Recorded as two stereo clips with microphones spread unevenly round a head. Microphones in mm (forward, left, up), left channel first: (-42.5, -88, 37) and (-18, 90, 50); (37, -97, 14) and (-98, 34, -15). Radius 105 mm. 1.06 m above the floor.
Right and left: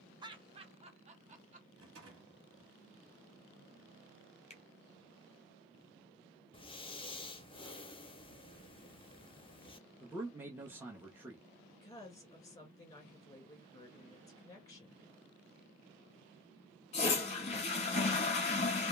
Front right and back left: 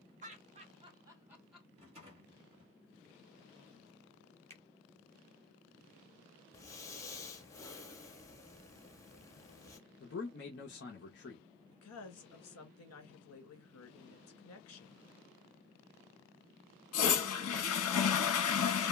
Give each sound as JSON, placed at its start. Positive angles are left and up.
{"t": 0.2, "sound": "laughter", "azimuth_deg": 145, "distance_m": 1.0}
{"t": 1.8, "sound": "a rattle", "azimuth_deg": 70, "distance_m": 1.3}
{"t": 4.5, "sound": "a finger snap", "azimuth_deg": -125, "distance_m": 0.8}
{"t": 6.5, "sound": "breathing", "azimuth_deg": -120, "distance_m": 0.6}
{"t": 10.0, "sound": "a man speaking", "azimuth_deg": 0, "distance_m": 0.5}
{"t": 11.7, "sound": "a woman speaking", "azimuth_deg": -25, "distance_m": 1.1}
{"t": 16.9, "sound": "a toilet flushing", "azimuth_deg": -40, "distance_m": 0.8}